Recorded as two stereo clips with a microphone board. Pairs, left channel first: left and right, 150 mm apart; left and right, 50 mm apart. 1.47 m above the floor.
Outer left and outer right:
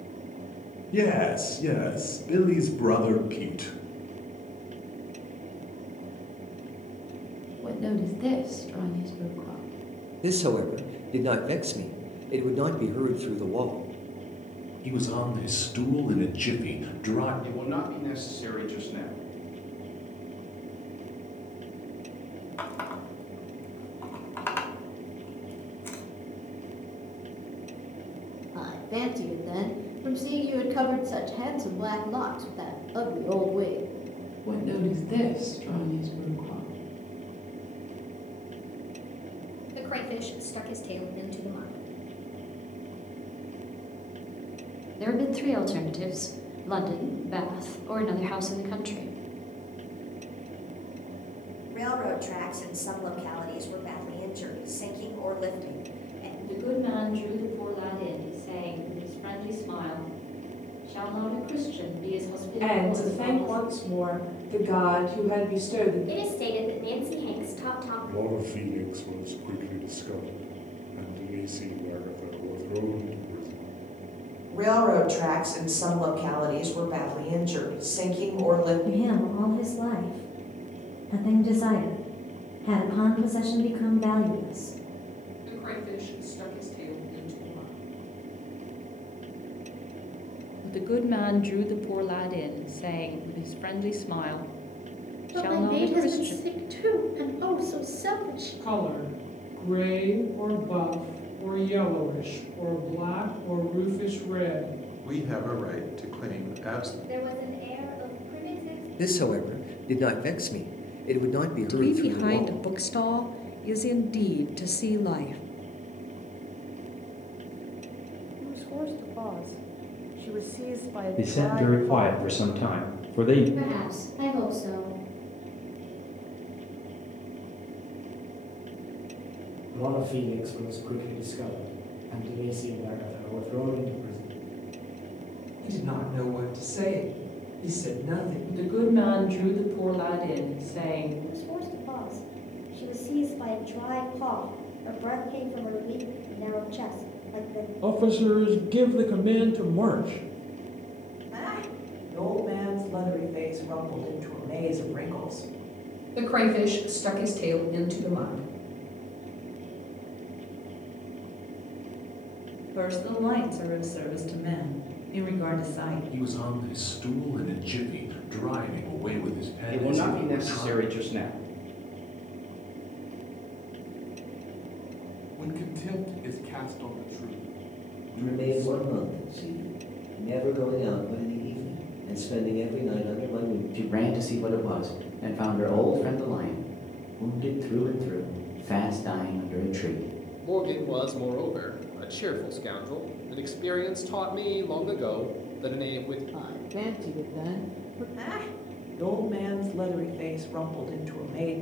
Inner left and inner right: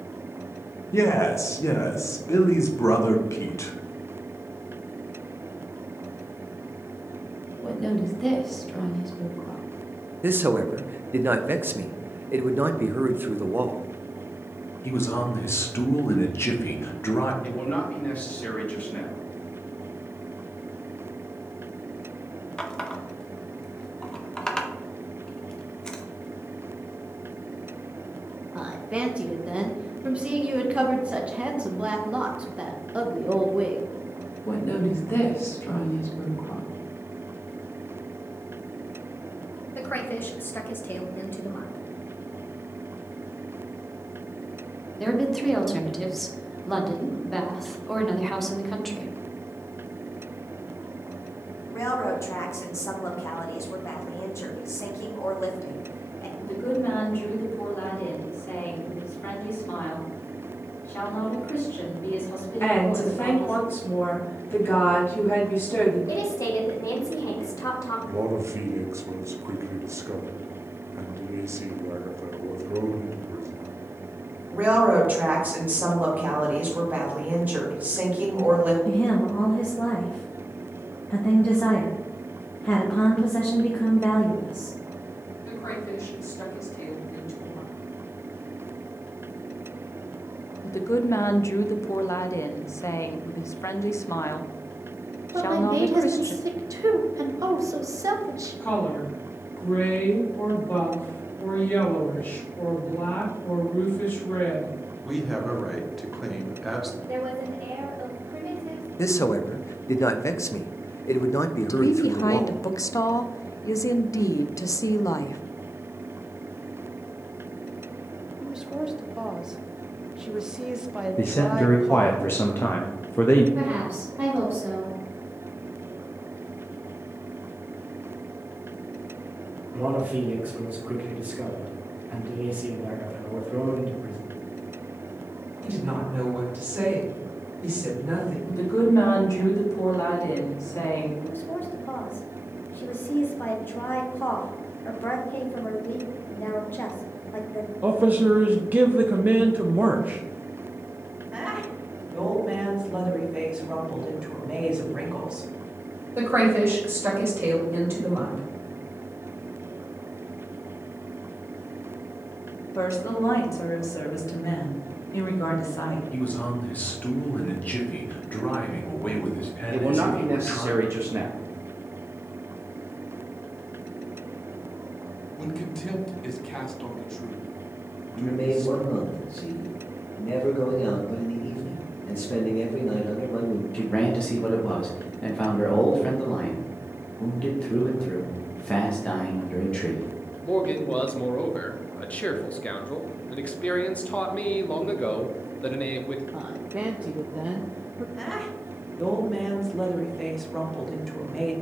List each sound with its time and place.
0.9 s a man speaking: 60° left (ahead or behind), 1.0 m
7.6 s a woman speaking: centre (ahead or behind), 1.6 m
10.2 s a man speaking: 40° right (ahead or behind), 0.6 m
14.8 s a man speaking: 50° left (ahead or behind), 1.0 m
17.4 s a man speaking: 30° left (ahead or behind), 2 m
22.6 s a running tap: 15° left (ahead or behind), 0.9 m
28.6 s a woman speaking: 25° right (ahead or behind), 1.2 m
34.5 s a woman speaking: 50° left (ahead or behind), 2.0 m
39.8 s a woman speaking: 40° left (ahead or behind), 1.1 m
45.0 s a woman speaking: 5° left (ahead or behind), 1.3 m
51.7 s a woman speaking: 60° left (ahead or behind), 1.6 m
56.4 s a woman speaking: 50° left (ahead or behind), 2.5 m
62.6 s a woman speaking: 50° left (ahead or behind), 3 m
66.1 s a woman speaking: 85° left, 1.4 m
68.1 s a man speaking: 60° right (ahead or behind), 0.7 m
74.5 s a woman speaking: 35° right (ahead or behind), 2.5 m
78.8 s a woman speaking: 35° left (ahead or behind), 1.0 m
85.5 s a woman speaking: 75° left (ahead or behind), 3.5 m
90.6 s a woman speaking: 60° left (ahead or behind), 0.5 m
95.3 s a woman speaking: 85° right, 1.0 m
98.6 s a woman speaking: 45° left (ahead or behind), 3 m
105.0 s a man speaking: 5° right (ahead or behind), 1.0 m
107.1 s a woman speaking: 70° right (ahead or behind), 1.0 m
109.0 s a man speaking: 65° left (ahead or behind), 0.6 m
111.7 s a woman speaking: 85° left, 0.5 m
118.4 s a woman speaking: 10° right (ahead or behind), 0.7 m
121.2 s a man speaking: 45° left (ahead or behind), 0.6 m
123.5 s a woman speaking: 45° right (ahead or behind), 1.5 m
129.7 s a man speaking: 30° right (ahead or behind), 2.5 m
135.6 s a woman speaking: 50° right (ahead or behind), 2.5 m
138.5 s a woman speaking: 85° left, 2.5 m
141.2 s a woman speaking: 40° left (ahead or behind), 1.3 m
147.8 s a man speaking: 35° right (ahead or behind), 0.6 m
151.3 s a woman speaking: 15° right (ahead or behind), 2.5 m
156.2 s a woman speaking: 50° right (ahead or behind), 2.5 m
162.8 s a woman speaking: 75° left (ahead or behind), 1.6 m
166.1 s a man speaking: 30° left (ahead or behind), 1.6 m
169.7 s a man speaking: 50° right (ahead or behind), 0.7 m
175.4 s a man speaking: 10° left (ahead or behind), 1.2 m
178.2 s a man speaking: 40° left (ahead or behind), 1.2 m
183.7 s a man speaking: 20° left (ahead or behind), 1.1 m
190.4 s a man speaking: 25° left (ahead or behind), 0.8 m
196.3 s a woman speaking: 25° right (ahead or behind), 0.6 m
198.2 s a woman speaking: 5° left (ahead or behind), 1.5 m